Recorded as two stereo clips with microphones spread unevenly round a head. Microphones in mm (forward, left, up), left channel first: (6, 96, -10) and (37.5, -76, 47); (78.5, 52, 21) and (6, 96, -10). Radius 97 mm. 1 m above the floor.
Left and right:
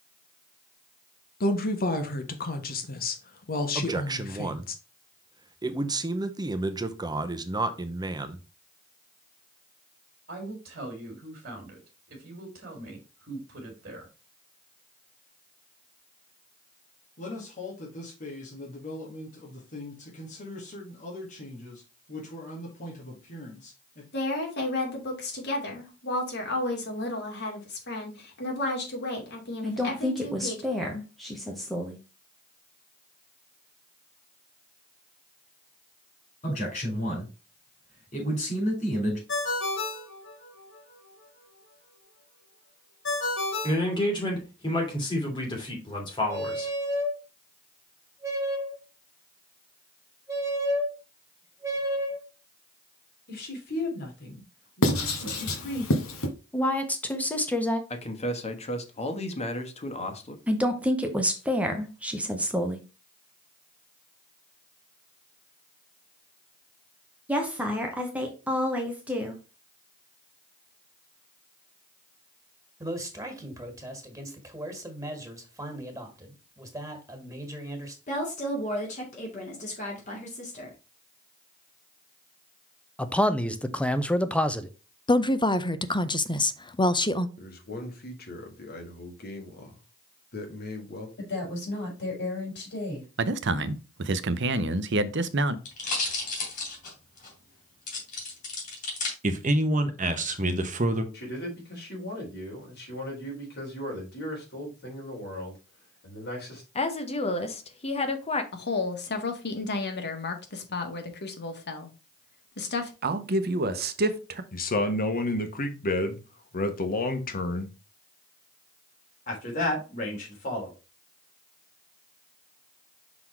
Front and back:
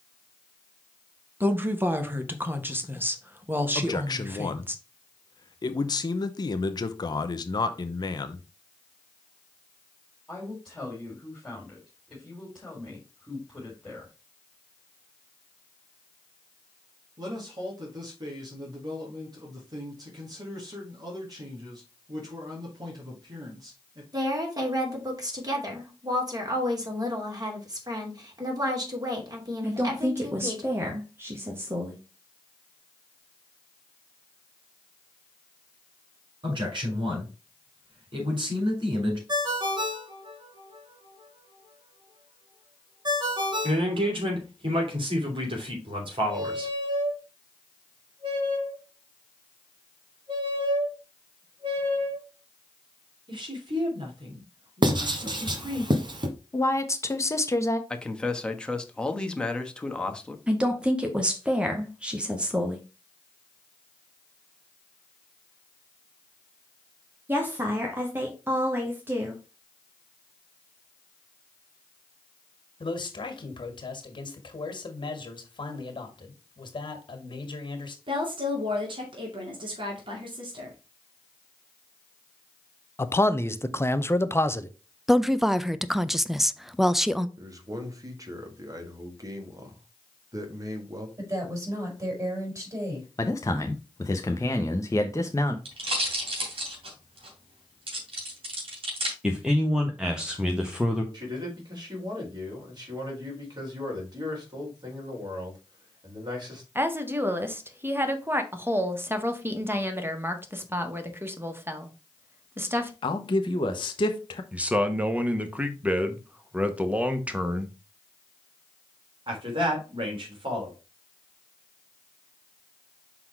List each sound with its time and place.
1.4 s a woman speaking: 95° left, 1.3 m
3.8 s a man speaking: straight ahead, 0.8 m
10.3 s a woman speaking: 125° right, 2 m
17.2 s a man speaking: 135° left, 2 m
24.1 s a woman speaking: 115° left, 2.5 m
29.6 s a woman speaking: 175° left, 1.1 m
36.4 s a man speaking: 145° left, 4.5 m
39.3 s a ringtone: 120° left, 2.5 m
43.6 s a man speaking: 165° left, 2.5 m
46.3 s a squeak: 145° right, 1.0 m
53.3 s a woman speaking: 130° left, 2.5 m
54.8 s writing: 120° left, 1.4 m
56.5 s a woman speaking: 30° left, 1.2 m
57.9 s a man speaking: 50° left, 1.2 m
60.5 s a woman speaking: 175° left, 0.8 m
67.3 s a woman speaking: 175° right, 1.0 m
72.8 s a man speaking: 5° right, 1.9 m
78.1 s a woman speaking: 150° left, 2 m
83.0 s a man speaking: 40° left, 0.7 m
85.1 s a woman speaking: 85° left, 0.5 m
87.4 s a man speaking: 115° left, 1.7 m
91.2 s a woman speaking: 110° left, 4.5 m
93.2 s a man speaking: 105° right, 0.6 m
95.7 s a pop: 150° left, 3 m
99.2 s a man speaking: 135° right, 0.8 m
101.1 s a man speaking: 120° left, 4 m
106.8 s a woman speaking: 115° left, 1.1 m
108.5 s a woman speaking: 90° left, 1.5 m
113.0 s a man speaking: 60° right, 0.8 m
114.5 s a man speaking: 85° left, 1.2 m
119.3 s a man speaking: 145° left, 3 m